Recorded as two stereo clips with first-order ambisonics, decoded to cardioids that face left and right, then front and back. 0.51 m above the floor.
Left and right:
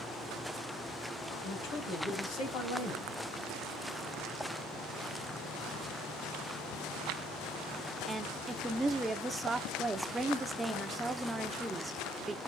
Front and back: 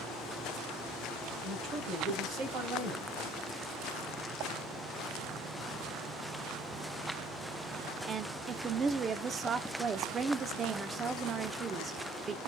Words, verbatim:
I'm trying to see if I land. And if the misery of this soft place bring disdain ourselves and our entreaties,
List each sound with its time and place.
1.4 s a man speaking: 120° left, 4 m
8.1 s a woman speaking: 150° right, 0.7 m